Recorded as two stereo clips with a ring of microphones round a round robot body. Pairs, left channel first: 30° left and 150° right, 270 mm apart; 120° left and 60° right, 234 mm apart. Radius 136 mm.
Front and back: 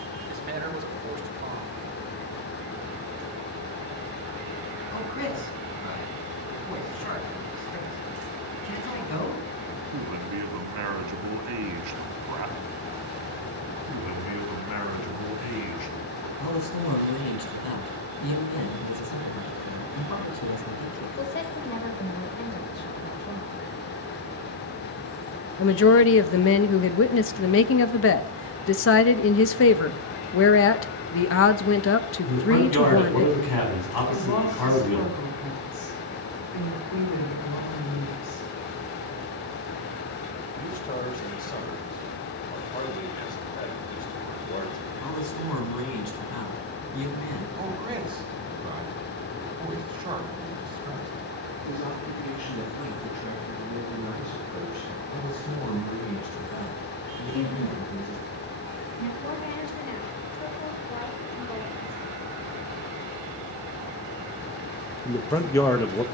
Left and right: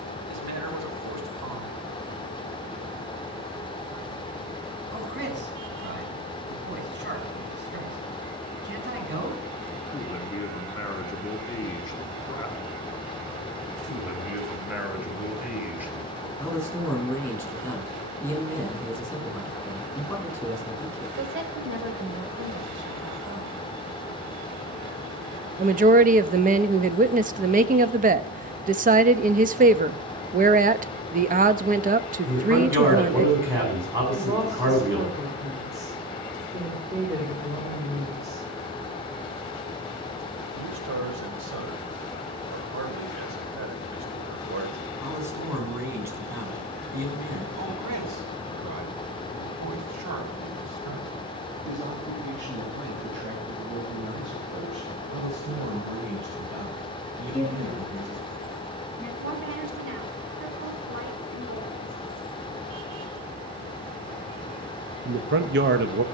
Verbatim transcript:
This matter was forced upon me. Oh, Chris. Wait, sharp. Can't I go? Who would be of a marriageable age? Who would be of a marriageable age? All the storm raged without. The young man who was a second hunter imparted to us the details. Cosette had never been remotely noticed before. A majority of the men who had witnessed the making of the bet decided in his favor, whereat the odds went up to the three to one. At one of the cabins opposite the car wheel. New stars and suns are hardly as competitive as large. All the storm raged without. The young man. Oh, Chris. With sharp. His occupation of light attracted the local nice approach. All the storm raged without. The young man. Four banners went out, purple, white, and red. In the front yard of what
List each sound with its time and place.
0.3 s a man speaking: 95° right, 3 m
4.9 s a man speaking: 15° right, 6.5 m
9.9 s a man speaking: 165° right, 1.8 m
13.9 s a man speaking: 25° left, 4 m
16.4 s a man speaking: 35° left, 9 m
21.2 s a woman speaking: 25° right, 3 m
25.6 s a woman speaking: 10° right, 0.8 m
32.2 s a man speaking: 20° left, 6.5 m
34.1 s a woman speaking: 15° left, 4 m
40.5 s a man speaking: 30° right, 4.5 m
45.0 s a man speaking: 20° left, 7.5 m
47.6 s a man speaking: 75° right, 4.5 m
51.6 s a man speaking: straight ahead, 6 m
55.0 s a man speaking: 20° right, 3.5 m
57.2 s a woman speaking: 35° left, 9 m
59.2 s a woman speaking: 25° right, 3.5 m
65.0 s a man speaking: 45° right, 0.8 m